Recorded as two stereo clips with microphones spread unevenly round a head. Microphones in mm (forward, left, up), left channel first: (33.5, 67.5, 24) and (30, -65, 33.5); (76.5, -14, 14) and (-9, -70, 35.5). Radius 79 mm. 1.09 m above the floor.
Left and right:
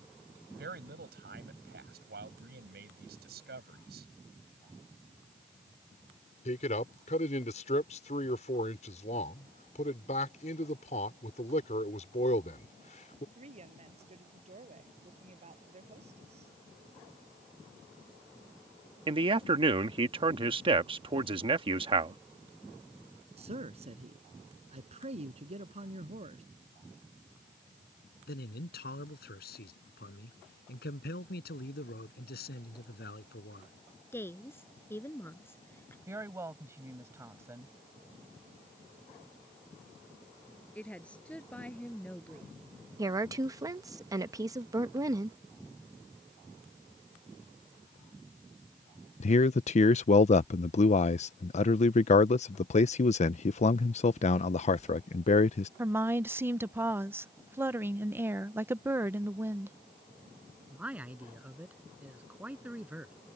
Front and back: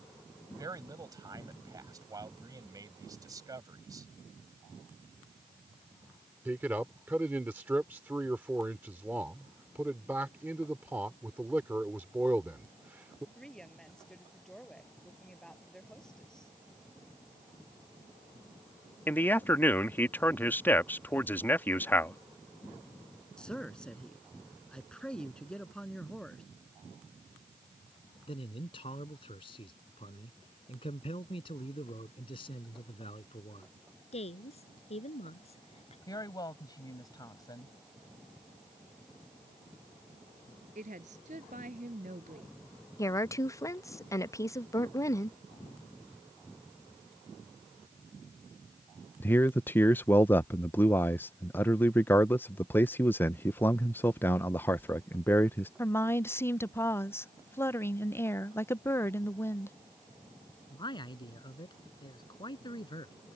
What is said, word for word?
Very little time had passed while Brian made these discoveries. Take it up, cut it into strips three or four inches long, put it back into the pot with the liquor it was boiled in. Three young men stood at the doorway, looking about for their hostess. In the afternoon, he turned his steps towards his nephew's house. Sir, said he, I pray you to get upon your horse. Then an intolerable thirst seized upon me, and compelled me to leave the road and descend into the valley for water. Days, even months. Very well, continued Miss Thompson. It had stood by him nobly. Here are two flints and a piece of burnt linen. Here the tears welled up in the blue eyes, and utterly regardless of the place he was in, he flung himself down on the hearthrug and buried his... Her mind seemed to pause, fluttering in air like a bird in the wind. My idea of it is quite the reverse.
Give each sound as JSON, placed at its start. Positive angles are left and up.
{"t": 0.6, "sound": "a man speaking", "azimuth_deg": -95}
{"t": 6.5, "sound": "a man speaking", "azimuth_deg": 135}
{"t": 13.3, "sound": "a woman speaking", "azimuth_deg": -50}
{"t": 19.1, "sound": "a man speaking", "azimuth_deg": -40}
{"t": 23.4, "sound": "a man speaking", "azimuth_deg": -50}
{"t": 28.3, "sound": "a man speaking", "azimuth_deg": 90}
{"t": 34.1, "sound": "a woman speaking", "azimuth_deg": 15}
{"t": 36.1, "sound": "a woman speaking", "azimuth_deg": -20}
{"t": 40.8, "sound": "a woman speaking", "azimuth_deg": 170}
{"t": 43.0, "sound": "a woman speaking", "azimuth_deg": -25}
{"t": 49.2, "sound": "a man speaking", "azimuth_deg": 95}
{"t": 55.8, "sound": "a woman speaking", "azimuth_deg": -20}
{"t": 60.7, "sound": "a man speaking", "azimuth_deg": -10}